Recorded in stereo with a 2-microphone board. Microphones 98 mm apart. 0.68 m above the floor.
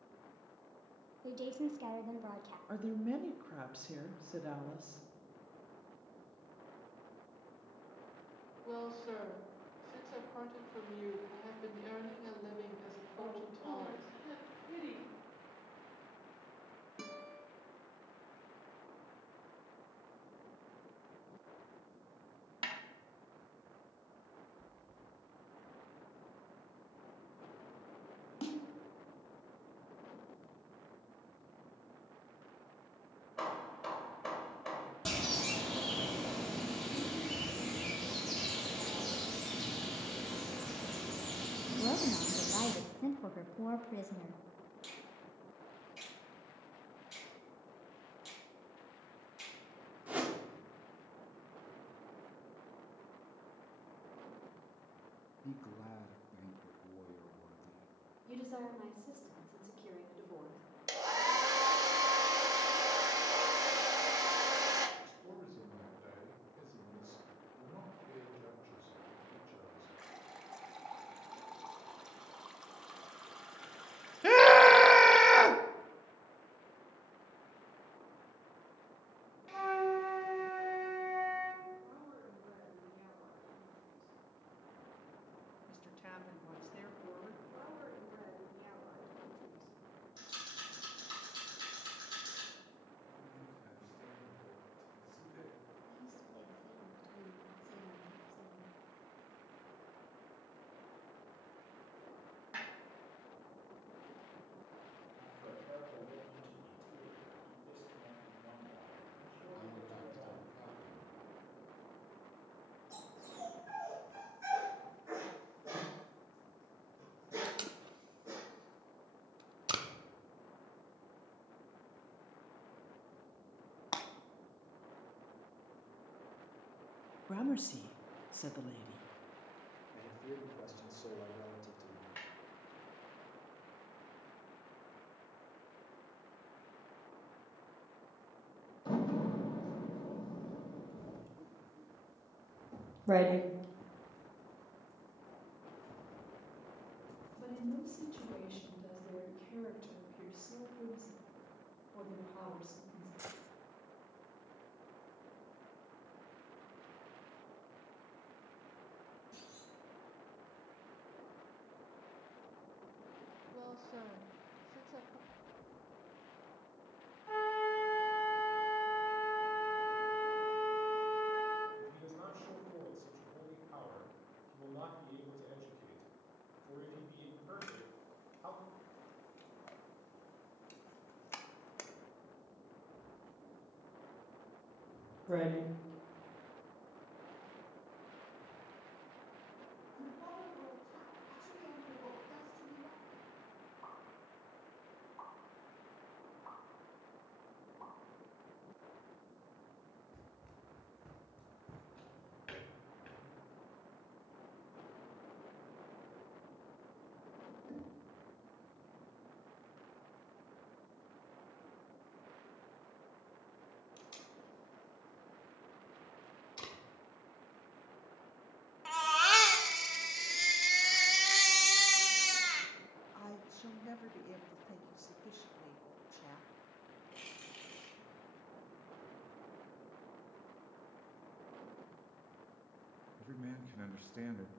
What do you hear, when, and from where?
1.2 s a woman speaking: 40° right (ahead or behind), 0.8 m
2.7 s a woman speaking: 15° right (ahead or behind), 0.6 m
8.6 s a woman speaking: 5° left (ahead or behind), 1.9 m
13.2 s a woman speaking: 30° right (ahead or behind), 2.5 m
17.0 s a guitar: 5° right (ahead or behind), 1.5 m
22.6 s a snare drum: 60° right (ahead or behind), 1.1 m
24.6 s chewing: 55° right (ahead or behind), 1.0 m
28.4 s a snare drum: 75° left (ahead or behind), 1.0 m
33.4 s hammering: 5° left (ahead or behind), 2 m
35.0 s a bird: 5° left (ahead or behind), 3.5 m
41.8 s a woman speaking: 25° left (ahead or behind), 0.5 m
44.8 s a finger snap: 5° right (ahead or behind), 4.5 m
50.1 s a whoosh: 15° right (ahead or behind), 1.5 m
55.4 s a man speaking: 30° left (ahead or behind), 0.6 m
58.2 s a woman speaking: 15° right (ahead or behind), 1.8 m
60.9 s a hair dryer: 40° right (ahead or behind), 0.9 m
65.0 s a man speaking: 30° right (ahead or behind), 2.5 m
70.0 s a running tap: 5° right (ahead or behind), 0.6 m
74.2 s a scream: 5° left (ahead or behind), 0.6 m
79.5 s a flute: 5° right (ahead or behind), 1.1 m
81.8 s a woman speaking: 60° right (ahead or behind), 2.5 m
85.7 s a woman speaking: 15° left (ahead or behind), 0.7 m
87.5 s a woman speaking: 45° right (ahead or behind), 1.9 m
90.2 s a rattle: 50° right (ahead or behind), 3.5 m
93.1 s a man speaking: 5° right (ahead or behind), 5 m
95.9 s a woman speaking: 45° left (ahead or behind), 1.5 m
102.5 s a snare drum: 15° right (ahead or behind), 5.5 m
105.2 s a man speaking: 80° right, 3 m
109.5 s a man speaking: 45° left (ahead or behind), 1.9 m
112.9 s a dog barking: 30° right (ahead or behind), 4.5 m
117.5 s tape being pulled: 50° right (ahead or behind), 0.6 m
123.9 s breaking glass: 45° left (ahead or behind), 0.7 m
127.3 s a woman speaking: 20° left (ahead or behind), 0.5 m
129.9 s a man speaking: 35° left (ahead or behind), 1.2 m
132.2 s a snare drum: 20° left (ahead or behind), 2 m
138.8 s a door slam: 50° left (ahead or behind), 0.9 m
141.0 s writing: 35° right (ahead or behind), 0.9 m
147.4 s a woman speaking: 15° left (ahead or behind), 2 m
153.2 s a gunshot: 30° right (ahead or behind), 0.6 m
159.3 s a clunk: 40° right (ahead or behind), 4.5 m
163.5 s a woman speaking: 40° right (ahead or behind), 0.6 m
165.3 s chewing: 10° right (ahead or behind), 1.9 m
167.3 s a flute: 25° left (ahead or behind), 0.9 m
171.8 s a man speaking: 30° right (ahead or behind), 2.5 m
177.6 s a camera shutter: 25° left (ahead or behind), 0.6 m
182.9 s writing: 10° right (ahead or behind), 2.5 m
189.9 s a woman speaking: 5° left (ahead or behind), 4 m
193.8 s a pop: centre (ahead or behind), 4 m
200.1 s running footsteps: 10° left (ahead or behind), 2.5 m; by 201.9 s 30° right (ahead or behind), 1.4 m
202.0 s a drawer: 15° left (ahead or behind), 2.5 m
207.7 s knocking: 50° right (ahead or behind), 4 m
214.0 s tape being pulled: 50° left (ahead or behind), 1.6 m
218.8 s a baby crying: centre (ahead or behind), 1.1 m
223.1 s a woman speaking: 30° left (ahead or behind), 0.6 m
227.1 s keys jangling: 15° left (ahead or behind), 2.5 m
233.2 s a man speaking: 20° right (ahead or behind), 0.5 m